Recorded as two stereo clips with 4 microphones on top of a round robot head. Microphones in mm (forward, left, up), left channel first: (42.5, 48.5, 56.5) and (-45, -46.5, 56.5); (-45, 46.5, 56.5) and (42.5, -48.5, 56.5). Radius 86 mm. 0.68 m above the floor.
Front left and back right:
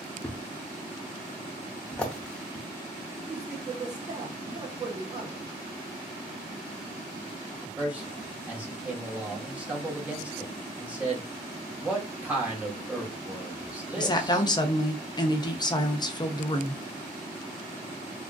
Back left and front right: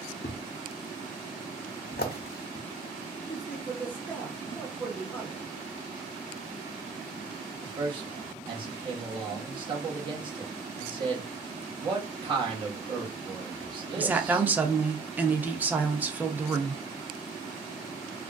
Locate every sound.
0.2 s a thud: 130° left, 0.5 m
3.2 s a man speaking: 160° right, 1.2 m
7.6 s a man speaking: 60° right, 1.3 m
14.0 s a woman speaking: 20° left, 0.7 m